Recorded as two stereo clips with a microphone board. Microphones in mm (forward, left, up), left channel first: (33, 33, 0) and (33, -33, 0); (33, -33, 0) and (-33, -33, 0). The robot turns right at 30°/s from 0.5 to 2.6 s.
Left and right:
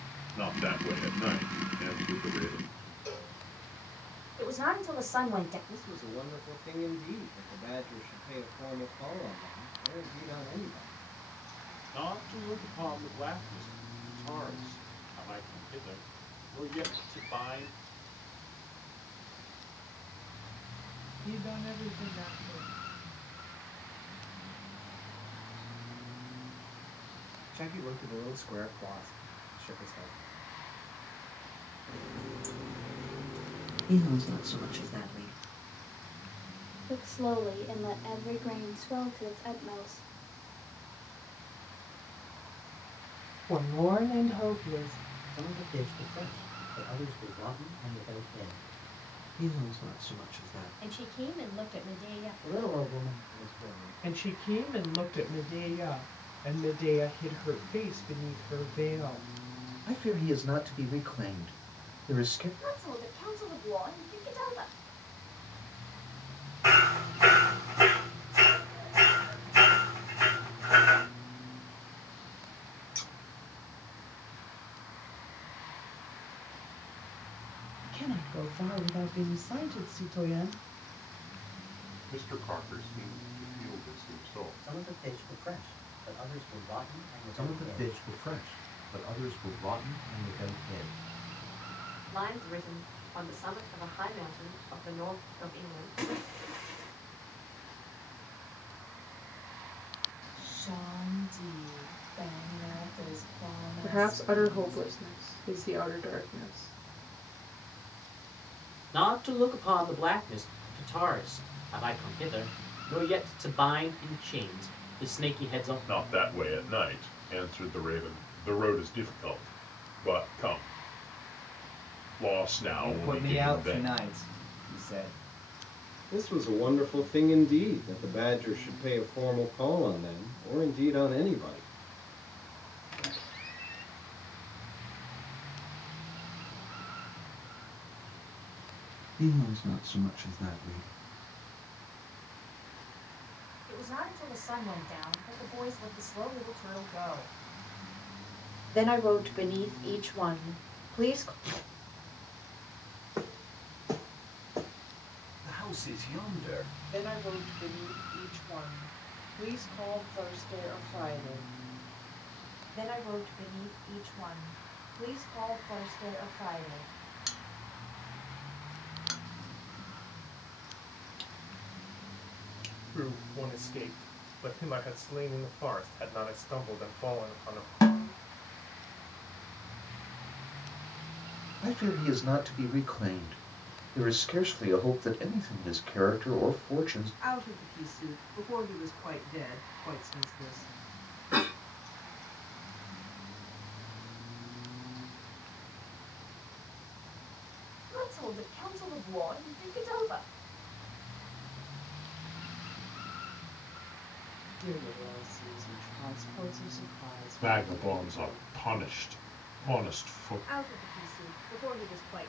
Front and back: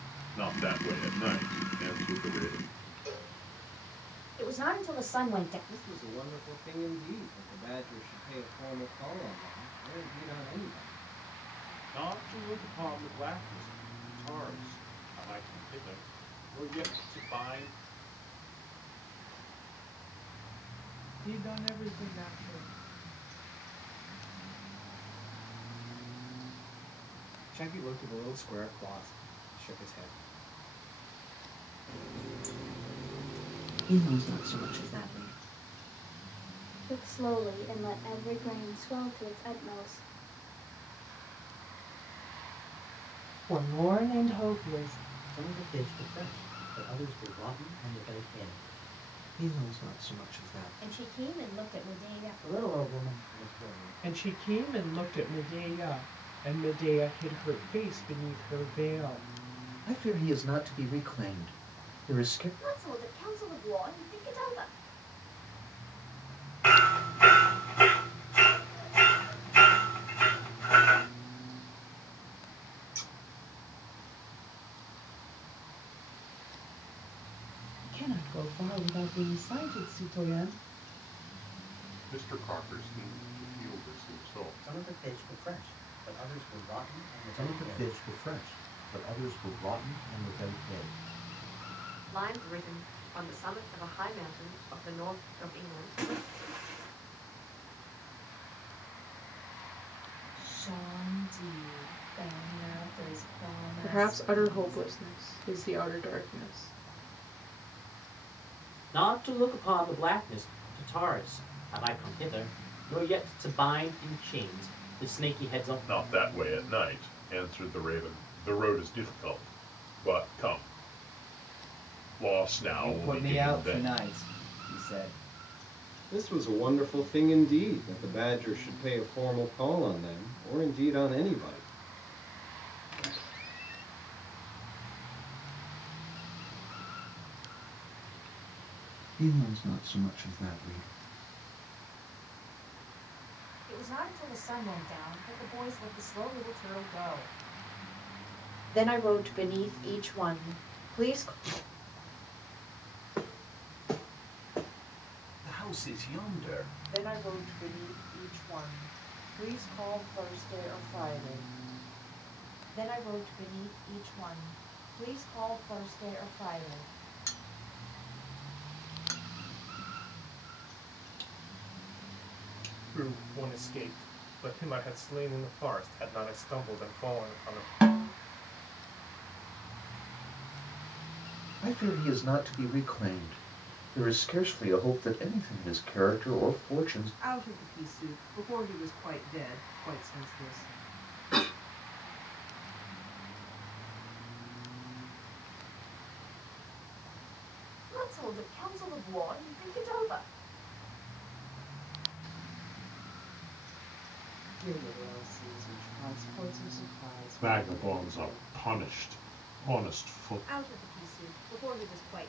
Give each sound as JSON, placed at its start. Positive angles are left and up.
{"t": 0.3, "sound": "a man speaking", "azimuth_deg": 60, "distance_m": 1.2}
{"t": 3.0, "sound": "a cowbell", "azimuth_deg": 155, "distance_m": 1.5}
{"t": 4.4, "sound": "a woman speaking", "azimuth_deg": -65, "distance_m": 1.5}
{"t": 5.7, "sound": "a man speaking", "azimuth_deg": 130, "distance_m": 1.5}
{"t": 11.9, "sound": "a man speaking", "azimuth_deg": 165, "distance_m": 1.0}
{"t": 16.7, "sound": "a squeak", "azimuth_deg": -145, "distance_m": 1.8}
{"t": 21.2, "sound": "a woman speaking", "azimuth_deg": -40, "distance_m": 0.9}
{"t": 27.5, "sound": "a man speaking", "azimuth_deg": -60, "distance_m": 1.0}
{"t": 31.9, "sound": "a running tap", "azimuth_deg": -105, "distance_m": 1.0}
{"t": 33.9, "sound": "a man speaking", "azimuth_deg": -165, "distance_m": 1.1}
{"t": 36.9, "sound": "a woman speaking", "azimuth_deg": 5, "distance_m": 1.2}
{"t": 43.5, "sound": "a woman speaking", "azimuth_deg": 80, "distance_m": 1.0}
{"t": 45.3, "sound": "a man speaking", "azimuth_deg": -115, "distance_m": 1.4}
{"t": 49.4, "sound": "a man speaking", "azimuth_deg": 65, "distance_m": 1.1}
{"t": 50.8, "sound": "a woman speaking", "azimuth_deg": 180, "distance_m": 1.1}
{"t": 52.4, "sound": "a woman speaking", "azimuth_deg": -125, "distance_m": 1.3}
{"t": 54.0, "sound": "a woman speaking", "azimuth_deg": 95, "distance_m": 1.1}
{"t": 59.9, "sound": "a man speaking", "azimuth_deg": -135, "distance_m": 1.0}
{"t": 62.6, "sound": "a woman speaking", "azimuth_deg": 50, "distance_m": 1.3}
{"t": 66.6, "sound": "hammering", "azimuth_deg": -65, "distance_m": 1.5}
{"t": 73.0, "sound": "scissors", "azimuth_deg": 155, "distance_m": 1.6}
{"t": 77.8, "sound": "a woman speaking", "azimuth_deg": -170, "distance_m": 1.1}
{"t": 82.1, "sound": "a man speaking", "azimuth_deg": 15, "distance_m": 1.5}
{"t": 84.6, "sound": "a man speaking", "azimuth_deg": -150, "distance_m": 2.0}
{"t": 87.3, "sound": "a man speaking", "azimuth_deg": -150, "distance_m": 2.0}
{"t": 92.1, "sound": "a woman speaking", "azimuth_deg": -160, "distance_m": 1.9}
{"t": 96.0, "sound": "a splash", "azimuth_deg": -145, "distance_m": 1.5}
{"t": 100.3, "sound": "a woman speaking", "azimuth_deg": -140, "distance_m": 1.8}
{"t": 103.8, "sound": "a woman speaking", "azimuth_deg": -85, "distance_m": 1.1}
{"t": 108.9, "sound": "a man speaking", "azimuth_deg": -10, "distance_m": 1.2}
{"t": 115.9, "sound": "a man speaking", "azimuth_deg": 45, "distance_m": 1.1}
{"t": 122.8, "sound": "a man speaking", "azimuth_deg": -115, "distance_m": 1.7}
{"t": 126.1, "sound": "a man speaking", "azimuth_deg": 140, "distance_m": 0.9}
{"t": 132.9, "sound": "a squeak", "azimuth_deg": 140, "distance_m": 0.5}
{"t": 139.2, "sound": "a man speaking", "azimuth_deg": -130, "distance_m": 1.8}
{"t": 143.7, "sound": "a woman speaking", "azimuth_deg": -150, "distance_m": 1.8}
{"t": 148.7, "sound": "a woman speaking", "azimuth_deg": 55, "distance_m": 0.9}
{"t": 151.4, "sound": "tearing paper", "azimuth_deg": -95, "distance_m": 0.7}
{"t": 153.2, "sound": "footsteps", "azimuth_deg": -115, "distance_m": 1.0}
{"t": 155.4, "sound": "a man speaking", "azimuth_deg": -70, "distance_m": 1.6}
{"t": 156.9, "sound": "a woman speaking", "azimuth_deg": 160, "distance_m": 1.8}
{"t": 162.7, "sound": "a woman speaking", "azimuth_deg": -30, "distance_m": 1.6}
{"t": 167.3, "sound": "a bell", "azimuth_deg": -10, "distance_m": 0.7}
{"t": 172.9, "sound": "a man speaking", "azimuth_deg": 95, "distance_m": 0.9}
{"t": 177.8, "sound": "a snare drum", "azimuth_deg": 110, "distance_m": 0.7}
{"t": 181.6, "sound": "a man speaking", "azimuth_deg": -20, "distance_m": 0.9}
{"t": 187.2, "sound": "a woman speaking", "azimuth_deg": 175, "distance_m": 1.5}
{"t": 191.3, "sound": "a cough", "azimuth_deg": -75, "distance_m": 1.0}
{"t": 197.9, "sound": "a woman speaking", "azimuth_deg": -140, "distance_m": 1.8}
{"t": 204.6, "sound": "a woman speaking", "azimuth_deg": -175, "distance_m": 1.3}
{"t": 207.4, "sound": "a man speaking", "azimuth_deg": 180, "distance_m": 1.6}
{"t": 210.5, "sound": "a woman speaking", "azimuth_deg": 105, "distance_m": 0.9}